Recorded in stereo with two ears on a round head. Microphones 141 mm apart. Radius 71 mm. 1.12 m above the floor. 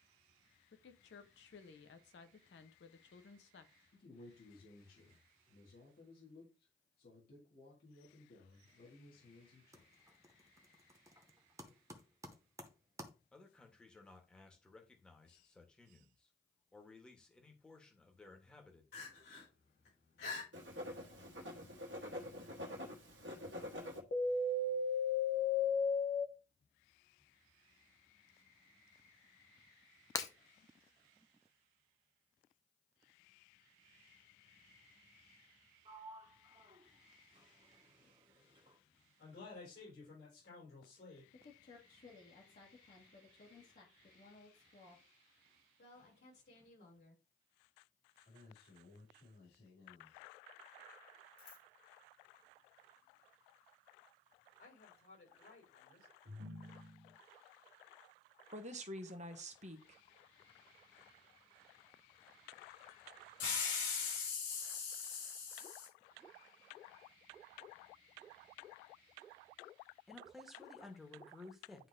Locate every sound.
0.7 s a woman speaking: 80° left, 0.9 m
3.9 s a man speaking: 65° left (ahead or behind), 2 m
9.7 s typing on a keyboard: 20° right (ahead or behind), 0.8 m
13.3 s a man speaking: 5° left (ahead or behind), 1.2 m
18.9 s crying: 90° left, 5.5 m
20.5 s writing: 80° right, 1.3 m
24.1 s an alarm: 45° left (ahead or behind), 0.9 m
30.1 s breaking glass: 20° left (ahead or behind), 0.5 m
35.9 s a sliding door: 30° right (ahead or behind), 1.1 m
39.2 s a man speaking: 85° left, 5 m
41.3 s a woman speaking: 55° left (ahead or behind), 1.4 m
45.8 s a woman speaking: 85° left, 4 m
48.2 s a man speaking: 85° left, 5.5 m
51.4 s scissors: 65° left (ahead or behind), 2.5 m
54.6 s a man speaking: 70° left (ahead or behind), 4.5 m
56.2 s a ringtone: 75° right (ahead or behind), 1.2 m
58.5 s a woman speaking: 45° right (ahead or behind), 0.9 m
63.4 s a hiss: 85° left, 4 m
70.1 s a woman speaking: centre (ahead or behind), 1.2 m